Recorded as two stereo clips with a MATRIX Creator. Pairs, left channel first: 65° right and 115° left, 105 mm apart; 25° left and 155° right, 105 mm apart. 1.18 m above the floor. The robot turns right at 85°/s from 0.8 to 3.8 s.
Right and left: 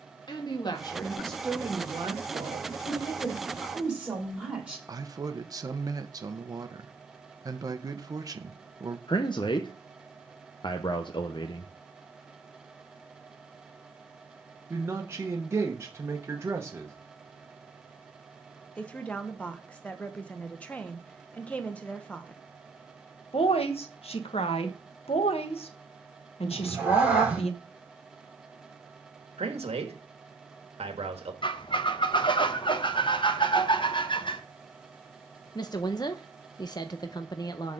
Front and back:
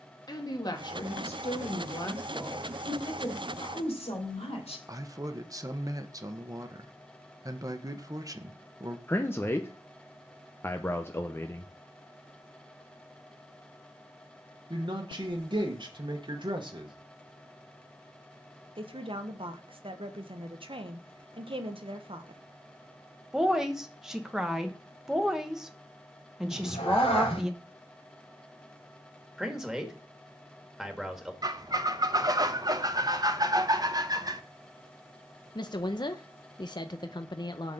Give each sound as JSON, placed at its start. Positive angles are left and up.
{"t": 0.3, "sound": "a woman speaking", "azimuth_deg": -25, "distance_m": 1.5}
{"t": 2.8, "sound": "a woman speaking", "azimuth_deg": -50, "distance_m": 3.5}
{"t": 4.9, "sound": "a man speaking", "azimuth_deg": 155, "distance_m": 0.9}
{"t": 9.1, "sound": "a man speaking", "azimuth_deg": -40, "distance_m": 0.6}
{"t": 14.7, "sound": "a man speaking", "azimuth_deg": 170, "distance_m": 1.1}
{"t": 18.8, "sound": "a woman speaking", "azimuth_deg": -145, "distance_m": 1.0}
{"t": 23.3, "sound": "a woman speaking", "azimuth_deg": -70, "distance_m": 1.0}
{"t": 26.5, "sound": "a cat meowing", "azimuth_deg": 35, "distance_m": 1.9}
{"t": 29.4, "sound": "a man speaking", "azimuth_deg": 115, "distance_m": 1.6}
{"t": 31.4, "sound": "a squeak", "azimuth_deg": -105, "distance_m": 0.6}
{"t": 35.5, "sound": "a woman speaking", "azimuth_deg": -20, "distance_m": 0.5}